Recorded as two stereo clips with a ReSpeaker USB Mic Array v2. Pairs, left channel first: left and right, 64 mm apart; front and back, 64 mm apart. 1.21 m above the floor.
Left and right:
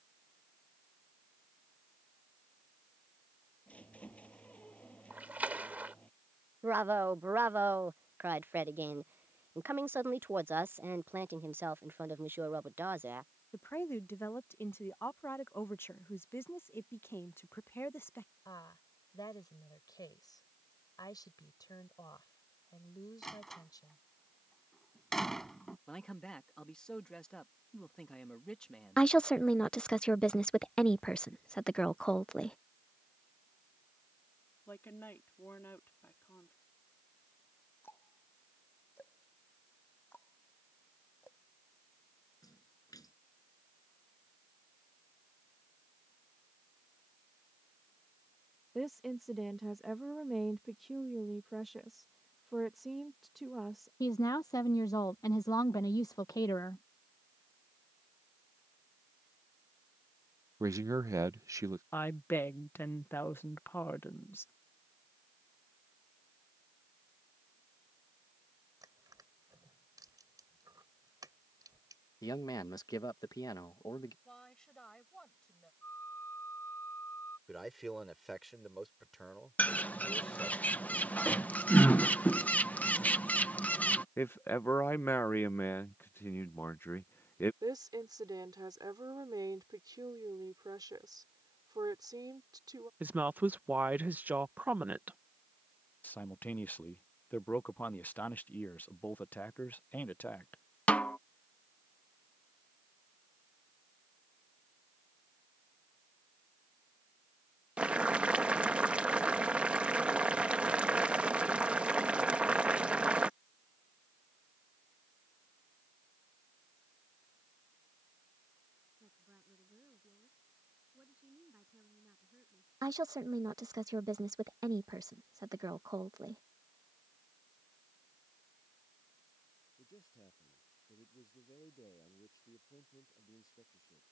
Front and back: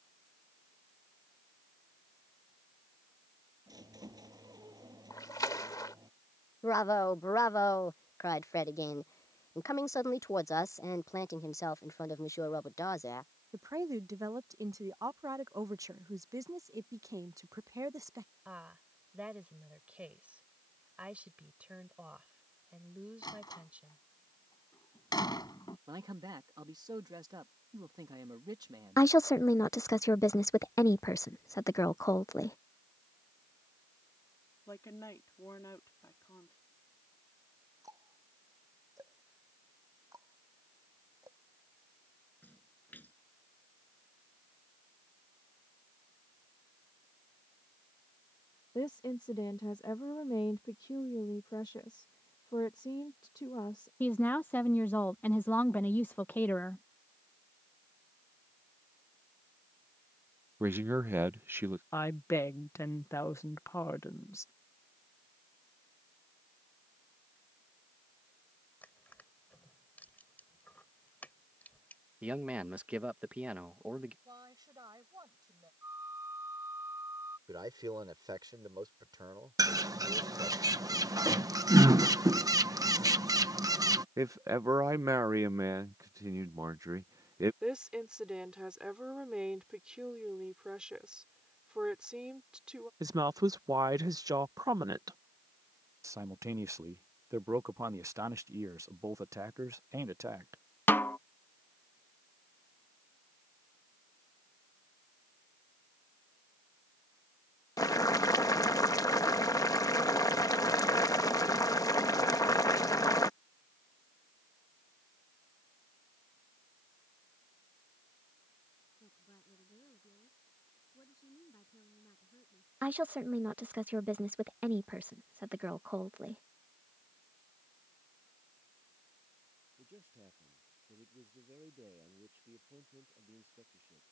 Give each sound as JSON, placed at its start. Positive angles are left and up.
{"t": 3.7, "sound": "a squeak", "azimuth_deg": 160}
{"t": 5.1, "sound": "a splash", "azimuth_deg": -25}
{"t": 6.6, "sound": "a woman speaking", "azimuth_deg": -35}
{"t": 13.5, "sound": "a woman speaking", "azimuth_deg": 145}
{"t": 18.4, "sound": "a woman speaking", "azimuth_deg": 110}
{"t": 23.2, "sound": "a door slam", "azimuth_deg": 5}
{"t": 25.9, "sound": "a man speaking", "azimuth_deg": 170}
{"t": 29.0, "sound": "a woman speaking", "azimuth_deg": 15}
{"t": 34.7, "sound": "a woman speaking", "azimuth_deg": 35}
{"t": 37.8, "sound": "ticking", "azimuth_deg": 150}
{"t": 42.4, "sound": "a splash", "azimuth_deg": 60}
{"t": 48.8, "sound": "a woman speaking", "azimuth_deg": 0}
{"t": 54.0, "sound": "a woman speaking", "azimuth_deg": 60}
{"t": 60.6, "sound": "a man speaking", "azimuth_deg": -125}
{"t": 61.9, "sound": "a woman speaking", "azimuth_deg": 40}
{"t": 68.8, "sound": "crushing", "azimuth_deg": -65}
{"t": 72.2, "sound": "a man speaking", "azimuth_deg": 110}
{"t": 74.2, "sound": "a woman speaking", "azimuth_deg": 170}
{"t": 75.8, "sound": "a flute", "azimuth_deg": 140}
{"t": 77.5, "sound": "a man speaking", "azimuth_deg": 180}
{"t": 79.6, "sound": "a bird", "azimuth_deg": 155}
{"t": 84.2, "sound": "a man speaking", "azimuth_deg": 145}
{"t": 87.6, "sound": "a woman speaking", "azimuth_deg": -105}
{"t": 93.0, "sound": "a woman speaking", "azimuth_deg": -155}
{"t": 96.0, "sound": "a man speaking", "azimuth_deg": 150}
{"t": 100.9, "sound": "a snare drum", "azimuth_deg": 30}
{"t": 107.8, "sound": "boiling", "azimuth_deg": -20}
{"t": 119.0, "sound": "a woman speaking", "azimuth_deg": -20}
{"t": 122.8, "sound": "a woman speaking", "azimuth_deg": -115}
{"t": 129.8, "sound": "a man speaking", "azimuth_deg": 120}